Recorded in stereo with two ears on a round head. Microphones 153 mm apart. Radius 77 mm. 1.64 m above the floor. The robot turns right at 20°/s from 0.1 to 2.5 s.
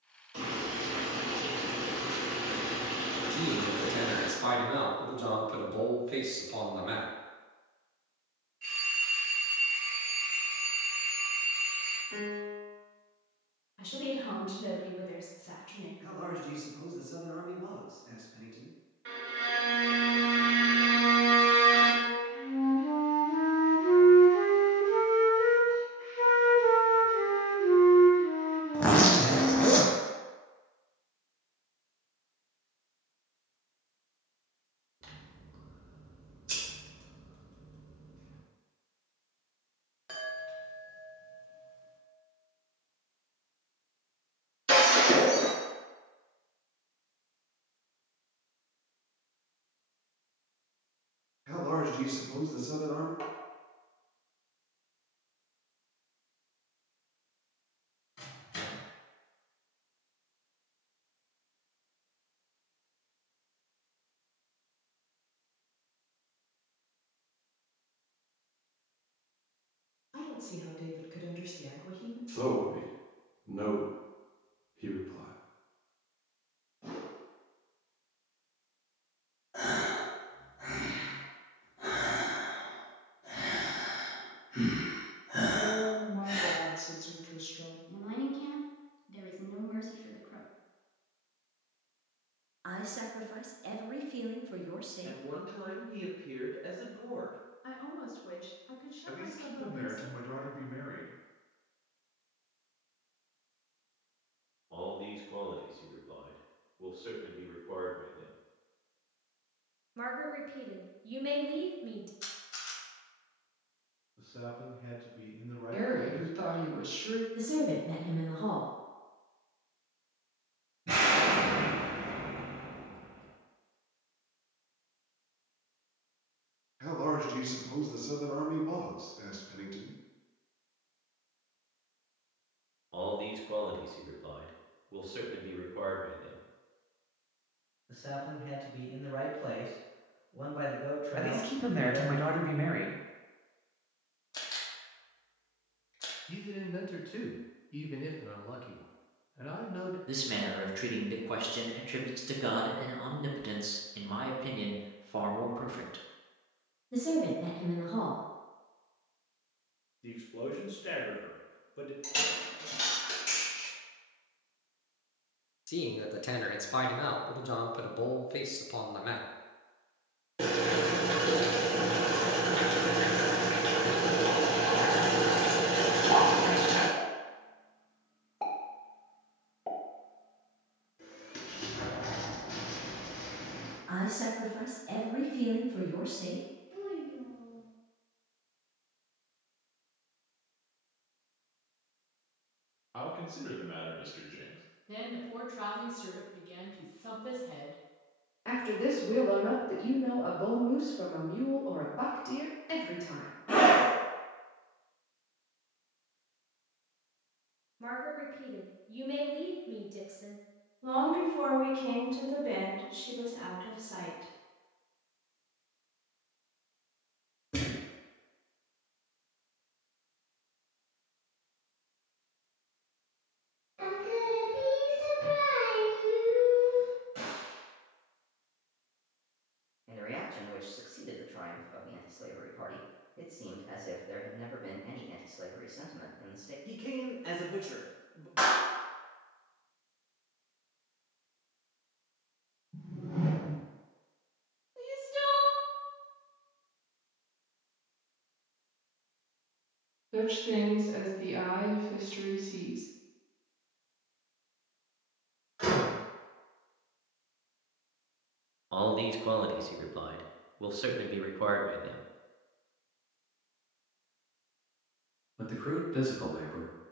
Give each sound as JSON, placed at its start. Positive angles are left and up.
{"t": 0.3, "sound": "boiling", "azimuth_deg": -40, "distance_m": 1.3}
{"t": 3.3, "sound": "a man speaking", "side_deg": -80, "distance_m": 1.6}
{"t": 8.6, "sound": "a phone ringing", "side_deg": -45, "distance_m": 0.8}
{"t": 12.1, "sound": "a piano", "side_deg": -40, "distance_m": 1.8}
{"t": 13.8, "sound": "a woman speaking", "side_deg": 50, "distance_m": 1.0}
{"t": 16.0, "sound": "a man speaking", "side_deg": -75, "distance_m": 1.6}
{"t": 19.1, "sound": "a violin", "side_deg": -60, "distance_m": 1.0}
{"t": 22.0, "sound": "a flute", "side_deg": 45, "distance_m": 0.7}
{"t": 28.7, "sound": "a zipper", "side_deg": 10, "distance_m": 0.6}
{"t": 35.0, "sound": "scissors", "side_deg": -50, "distance_m": 1.1}
{"t": 40.1, "sound": "a chime", "side_deg": -5, "distance_m": 0.9}
{"t": 44.7, "sound": "breaking glass", "side_deg": -30, "distance_m": 1.8}
{"t": 51.5, "sound": "a man speaking", "side_deg": -55, "distance_m": 1.0}
{"t": 53.2, "sound": "tapping", "side_deg": 35, "distance_m": 0.9}
{"t": 58.2, "sound": "a microwave", "side_deg": 60, "distance_m": 1.2}
{"t": 70.1, "sound": "a woman speaking", "side_deg": 40, "distance_m": 1.2}
{"t": 72.3, "sound": "a man speaking", "side_deg": -60, "distance_m": 1.5}
{"t": 76.8, "sound": "a whoosh", "side_deg": -10, "distance_m": 0.9}
{"t": 79.5, "sound": "a gasp", "side_deg": 15, "distance_m": 1.3}
{"t": 85.5, "sound": "a woman speaking", "side_deg": 35, "distance_m": 0.9}
{"t": 87.9, "sound": "a woman speaking", "side_deg": 75, "distance_m": 1.0}
{"t": 92.6, "sound": "a woman speaking", "side_deg": -85, "distance_m": 0.7}
{"t": 95.0, "sound": "a woman speaking", "side_deg": -50, "distance_m": 0.9}
{"t": 97.6, "sound": "a woman speaking", "side_deg": 70, "distance_m": 0.9}
{"t": 99.1, "sound": "a man speaking", "side_deg": 55, "distance_m": 0.9}
{"t": 104.7, "sound": "a man speaking", "side_deg": -65, "distance_m": 1.5}
{"t": 110.0, "sound": "a woman speaking", "side_deg": -50, "distance_m": 0.6}
{"t": 112.2, "sound": "a camera shutter", "side_deg": 85, "distance_m": 0.7}
{"t": 114.2, "sound": "a man speaking", "side_deg": -30, "distance_m": 1.0}
{"t": 115.7, "sound": "a woman speaking", "side_deg": -70, "distance_m": 1.2}
{"t": 117.3, "sound": "a woman speaking", "side_deg": -85, "distance_m": 1.7}
{"t": 120.9, "sound": "an explosion", "side_deg": -40, "distance_m": 1.8}
{"t": 126.8, "sound": "a man speaking", "side_deg": -50, "distance_m": 0.9}
{"t": 132.9, "sound": "a man speaking", "side_deg": -50, "distance_m": 0.8}
{"t": 137.9, "sound": "a man speaking", "side_deg": -15, "distance_m": 1.3}
{"t": 141.2, "sound": "a man speaking", "side_deg": -10, "distance_m": 0.7}
{"t": 144.3, "sound": "a camera shutter", "side_deg": 20, "distance_m": 0.6}
{"t": 146.3, "sound": "a man speaking", "side_deg": 10, "distance_m": 0.6}
{"t": 150.1, "sound": "a man speaking", "side_deg": -60, "distance_m": 0.8}
{"t": 156.9, "sound": "a woman speaking", "side_deg": 0, "distance_m": 1.2}
{"t": 160.0, "sound": "a man speaking", "side_deg": 60, "distance_m": 0.8}
{"t": 162.0, "sound": "a dropped coin", "side_deg": 40, "distance_m": 1.5}
{"t": 165.7, "sound": "a man speaking", "side_deg": 75, "distance_m": 0.5}
{"t": 170.4, "sound": "boiling", "side_deg": -30, "distance_m": 0.8}
{"t": 177.0, "sound": "a pop", "side_deg": 0, "distance_m": 0.8}
{"t": 181.0, "sound": "an explosion", "side_deg": 40, "distance_m": 1.7}
{"t": 183.9, "sound": "a woman speaking", "side_deg": -15, "distance_m": 1.4}
{"t": 186.7, "sound": "a child speaking", "side_deg": -30, "distance_m": 1.2}
{"t": 192.9, "sound": "a man speaking", "side_deg": -5, "distance_m": 0.7}
{"t": 194.9, "sound": "a woman speaking", "side_deg": -20, "distance_m": 1.3}
{"t": 198.4, "sound": "a woman speaking", "side_deg": 15, "distance_m": 1.4}
{"t": 203.5, "sound": "a scream", "side_deg": 10, "distance_m": 0.9}
{"t": 207.8, "sound": "a woman speaking", "side_deg": -40, "distance_m": 1.5}
{"t": 210.8, "sound": "a woman speaking", "side_deg": -70, "distance_m": 1.7}
{"t": 217.5, "sound": "a thud", "side_deg": 5, "distance_m": 1.1}
{"t": 223.8, "sound": "singing", "side_deg": -45, "distance_m": 1.8}
{"t": 227.2, "sound": "a gunshot", "side_deg": -35, "distance_m": 1.4}
{"t": 229.9, "sound": "a man speaking", "side_deg": -45, "distance_m": 1.0}
{"t": 236.7, "sound": "a man speaking", "side_deg": -55, "distance_m": 1.6}
{"t": 238.4, "sound": "a clap", "side_deg": -5, "distance_m": 1.2}
{"t": 242.7, "sound": "a whoosh", "side_deg": -20, "distance_m": 1.6}
{"t": 244.8, "sound": "crying", "side_deg": 0, "distance_m": 0.8}
{"t": 250.1, "sound": "a woman speaking", "side_deg": -45, "distance_m": 1.3}
{"t": 255.6, "sound": "a door slam", "side_deg": -35, "distance_m": 1.2}
{"t": 258.7, "sound": "a man speaking", "side_deg": -90, "distance_m": 0.5}
{"t": 265.4, "sound": "a man speaking", "side_deg": 5, "distance_m": 1.4}